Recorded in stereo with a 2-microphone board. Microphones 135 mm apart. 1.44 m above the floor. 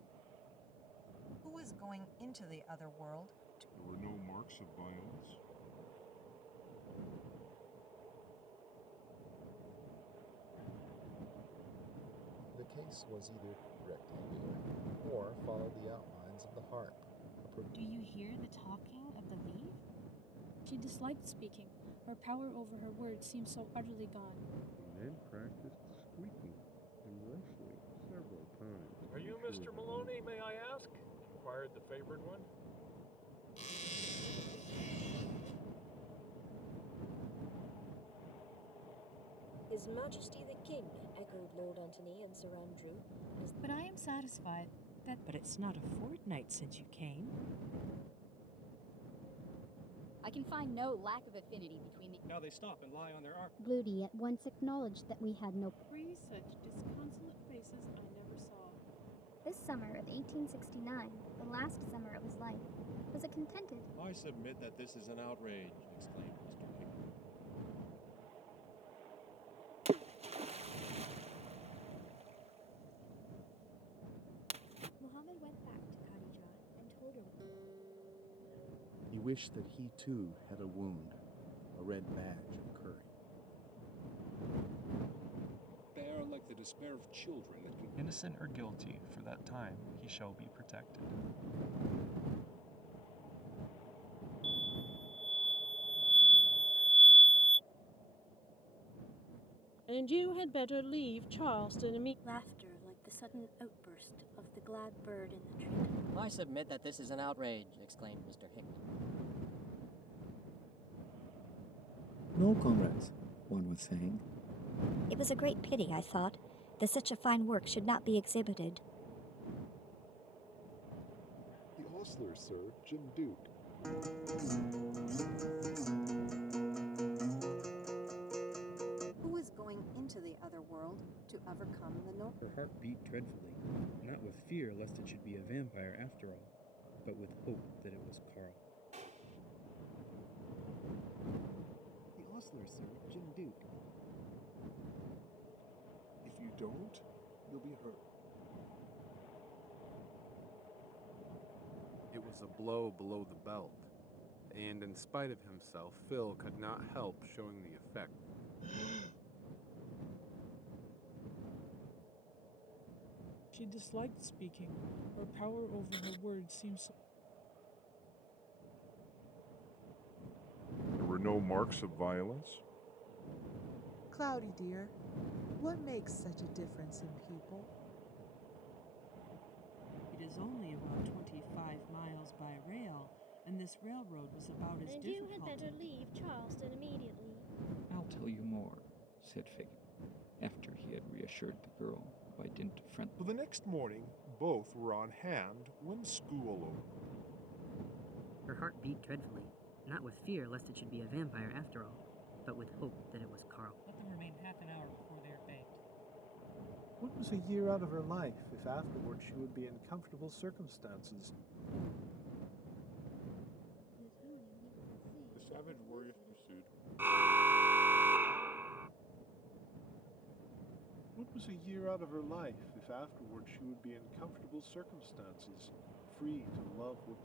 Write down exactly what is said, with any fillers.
Who is going into the other world? There were no marks of violence. The case was either rectangular or followed the outlines of the harp. Do you hear the talking of the leaf? She disliked speaking. Her power over her words seemed so utterly gone. And then practiced squeaking and rustling several times. Are you Mister Maloney, may I ask? Inquired the favored one. His Majesty the King, echoed Lord Antony and Sir Andrew. As but I am satisfied that... But it's not a fortnight since you came. I can find no lack of affinity between the... Now they stop and lie on their arms. Gloody at once acknowledged that we had no... Three such disconsolate faces I never saw. This summer of eighteen sixty-nine, the last summer of his life, was a contented... I submit that this is an outrage, exclaimed Mister White. Muhammad went back to Khadijah and told her... He wished that he too had a wound, a red badge of courage. They are like the despair of children that can... Innocent or guilty, for that time he shall be protected. And you had better leave Charleston and meet... Laughter like the sudden outburst of the glad bird in the tree. I submit that this is an outrage, exclaimed Mister Hickman. No, comrades, one was saying. It was a great pity, I thought, that such a fine work should not be exhibited. The ostler, sir, Jim Duke. Who is going into the other world to overcome the no... Her heart beat dreadfully, not with fear lest it should be a vampire after all, but with hope that it was Carl. The ostler, sir, Jim Duke. If you don't, you'll be hurt. It was a blow below the belt, and in spite of himself, Phil could not help showing the effect. She disliked speaking. Her power over her words seemed so... There were no marks of violence? Cloudy, dear, what makes such a difference in people? It is only about twenty-five miles by rail, and this railroad was about as and difficult... And you had better leave Charleston immediately. I'll tell you more, said Fagin, after he had reassured the girl by dint of friendly... Well, the next morning, both were on hand when school opened. Her heart beat dreadfully, not with fear lest it should be a vampire after all, but with hope that it was Carl. Let them remain half an hour before they are baked. What was a year out of her life if afterward she would be in comfortable circumstances? The savage warriors pursued. What was a year out of her life if afterward she would be in comfortable circumstances, free to love what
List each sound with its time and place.
1.4 s a woman speaking: 5° right (ahead or behind); by 3.7 s 5° left (ahead or behind)
3.8 s a man speaking: 70° left (ahead or behind)
12.5 s a man speaking: 40° right (ahead or behind)
17.7 s a woman speaking: 55° left (ahead or behind)
20.7 s a woman speaking: 60° right (ahead or behind)
24.8 s a man speaking: 10° right (ahead or behind)
29.1 s a man speaking: 10° left (ahead or behind)
33.6 s a zipper: 65° left (ahead or behind)
39.7 s a woman speaking: 45° left (ahead or behind)
43.6 s a woman speaking: 70° left (ahead or behind)
45.3 s a woman speaking: 60° right (ahead or behind)
50.2 s a woman speaking: 40° right (ahead or behind)
52.3 s a man speaking: 80° left
53.6 s a woman speaking: 30° left (ahead or behind)
55.9 s a woman speaking: 65° left (ahead or behind)
59.5 s a woman speaking: 20° left (ahead or behind)
64.0 s a man speaking: 75° left (ahead or behind)
69.8 s a splash: 50° right (ahead or behind)
75.0 s a woman speaking: 70° left (ahead or behind)
77.4 s a guitar: 30° right (ahead or behind)
79.1 s a man speaking: 40° right (ahead or behind)
86.0 s a man speaking: 75° right (ahead or behind)
88.0 s a man speaking: 10° right (ahead or behind)
94.4 s an explosion: 5° left (ahead or behind)
99.9 s a woman speaking: 45° left (ahead or behind)
102.2 s a woman speaking: 15° left (ahead or behind)
106.2 s a man speaking: 40° right (ahead or behind)
112.4 s a man speaking: 70° left (ahead or behind)
115.1 s a woman speaking: 45° left (ahead or behind)
121.8 s a man speaking: 80° left
123.8 s a guitar: 5° left (ahead or behind)
129.2 s a woman speaking: 30° right (ahead or behind)
132.4 s a man speaking: 75° left (ahead or behind)
138.9 s a gunshot: 65° right (ahead or behind)
142.2 s a man speaking: 85° left
146.2 s a man speaking: 65° right (ahead or behind)
152.1 s a man speaking: 20° right (ahead or behind)
158.6 s a gasp: 75° left (ahead or behind)
163.5 s a woman speaking: 65° left (ahead or behind)
165.9 s writing: 40° left (ahead or behind)
171.0 s a man speaking: 15° left (ahead or behind)
174.1 s a woman speaking: 25° left (ahead or behind)
180.1 s a woman speaking: 65° left (ahead or behind)
184.9 s a woman speaking: 60° right (ahead or behind)
187.9 s a man speaking: 65° left (ahead or behind)
193.2 s a man speaking: 70° right (ahead or behind)
198.5 s a man speaking: 15° right (ahead or behind)
203.9 s a man speaking: 80° left
207.0 s a man speaking: 25° right (ahead or behind)
213.9 s a woman speaking: 80° left
215.3 s a man speaking: 80° left
217.0 s a car horn: 15° right (ahead or behind)
221.2 s a man speaking: 5° left (ahead or behind)